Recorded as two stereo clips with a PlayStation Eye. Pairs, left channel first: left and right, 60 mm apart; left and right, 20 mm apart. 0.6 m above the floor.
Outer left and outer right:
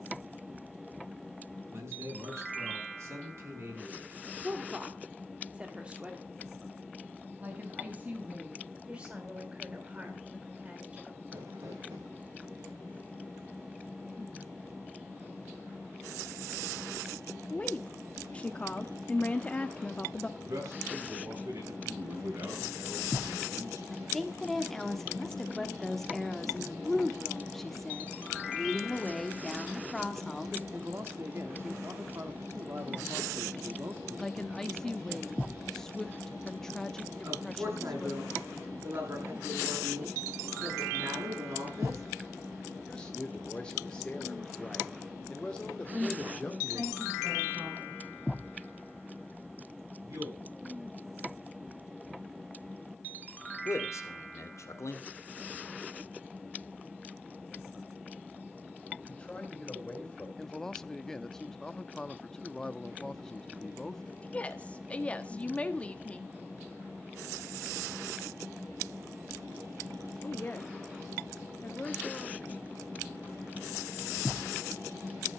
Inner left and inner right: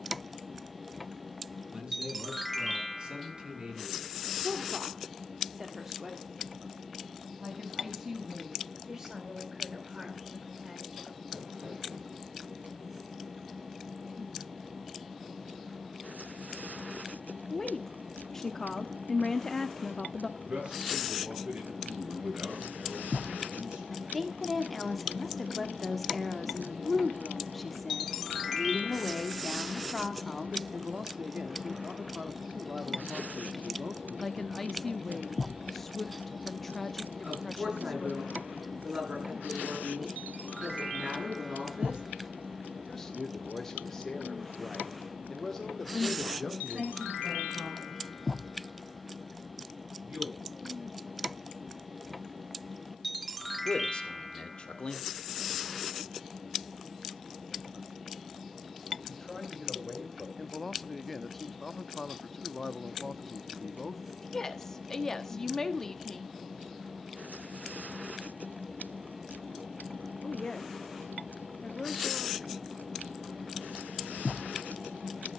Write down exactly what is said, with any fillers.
Wednesday, March twelfth, seventeen eighty-eight. Oh, fuck. Said first Wednesday. Like an icy wave. Your son will incur no harm from the companionship of his own children. Wait, she called and ran to ask him about the book. I think that Aunt Allison must have left those arrows in the blue room, she said, leading the way down the cross hall. Like an icy wave, swift and tragic impressions. Of course I will. The lover of good morning. Does it matter what all this? Chris knew the voice of the sailor was right. It was on the point of jumping in. Better coffee. Good, exclaimed Ned, chuckling. He tried to get away from it. In philosophy, again, it seems not uncommon for two rival hypotheses to be both. Yes, yes, you may leave me. Oh, yes. And where's your uncle?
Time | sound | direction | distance
1.7 | a man speaking | 50° right (ahead or behind) | 5 m
4.4 | a woman speaking | 20° right (ahead or behind) | 1.7 m
7.4 | a woman speaking | 25° right (ahead or behind) | 4 m
8.8 | a woman speaking | 30° right (ahead or behind) | 4 m
11.3 | crumpling | 65° right (ahead or behind) | 9 m
17.5 | a woman speaking | 20° left (ahead or behind) | 0.8 m
20.4 | a man speaking | 75° right (ahead or behind) | 9 m
23.9 | a woman speaking | 5° left (ahead or behind) | 1.5 m
30.7 | a man speaking | 45° right (ahead or behind) | 1.2 m
34.2 | a woman speaking | 10° left (ahead or behind) | 0.6 m
37.2 | a woman speaking | 50° right (ahead or behind) | 6.5 m
42.9 | a man speaking | 15° left (ahead or behind) | 1.8 m
45.9 | a woman speaking | 50° right (ahead or behind) | 8 m
50.0 | a man speaking | 80° right | 7 m
53.6 | a man speaking | 55° left (ahead or behind) | 2 m
59.1 | a man speaking | 20° left (ahead or behind) | 4 m
60.4 | a man speaking | 10° left (ahead or behind) | 0.6 m
64.2 | a woman speaking | 20° left (ahead or behind) | 1.2 m
70.2 | a woman speaking | 30° left (ahead or behind) | 1.0 m